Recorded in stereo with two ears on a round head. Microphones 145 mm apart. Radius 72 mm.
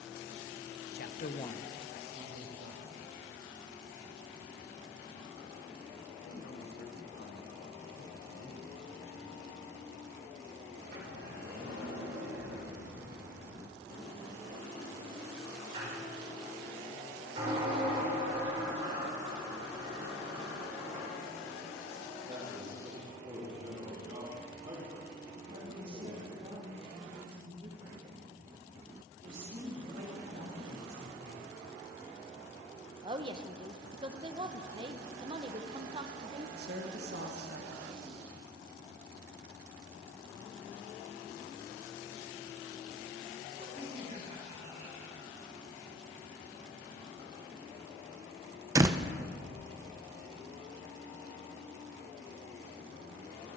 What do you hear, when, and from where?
0.9 s a man speaking: 60° left (ahead or behind), 1.0 m; by 2.9 s 65° right (ahead or behind), 1.8 m
6.2 s a man speaking: 65° left (ahead or behind), 1.2 m
10.7 s a sliding door: 60° right (ahead or behind), 3 m
15.7 s a squeak: 35° right (ahead or behind), 5.5 m
22.3 s a man speaking: 35° right (ahead or behind), 3 m
25.5 s a woman speaking: 35° right (ahead or behind), 2 m
29.2 s a woman speaking: 55° right (ahead or behind), 4 m
33.0 s a woman speaking: 30° right (ahead or behind), 0.8 m
36.6 s a woman speaking: 65° right (ahead or behind), 1.6 m
43.6 s laughter: 40° right (ahead or behind), 5.5 m
48.8 s a door slam: 20° right (ahead or behind), 0.5 m